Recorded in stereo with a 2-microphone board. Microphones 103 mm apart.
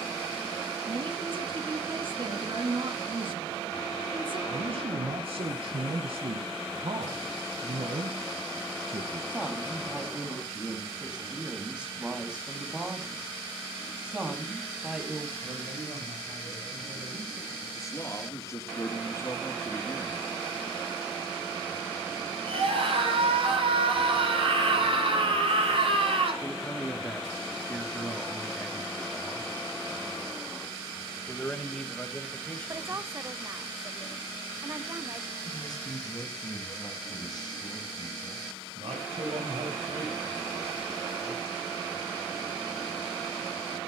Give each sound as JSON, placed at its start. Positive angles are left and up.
{"t": 0.9, "sound": "a woman speaking", "side_deg": -55, "distance_m": 3.5}
{"t": 4.5, "sound": "a man speaking", "side_deg": -60, "distance_m": 2.0}
{"t": 9.3, "sound": "a woman speaking", "side_deg": -10, "distance_m": 2.5}
{"t": 15.4, "sound": "a man speaking", "side_deg": -85, "distance_m": 9.0}
{"t": 17.8, "sound": "a man speaking", "side_deg": 30, "distance_m": 3.5}
{"t": 22.5, "sound": "a scream", "side_deg": -60, "distance_m": 10.0}
{"t": 26.4, "sound": "a man speaking", "side_deg": 0, "distance_m": 3.5}
{"t": 31.3, "sound": "a man speaking", "side_deg": 10, "distance_m": 1.8}
{"t": 32.7, "sound": "a woman speaking", "side_deg": -30, "distance_m": 0.9}
{"t": 35.5, "sound": "a man speaking", "side_deg": 40, "distance_m": 3.5}
{"t": 38.8, "sound": "a man speaking", "side_deg": -80, "distance_m": 10.0}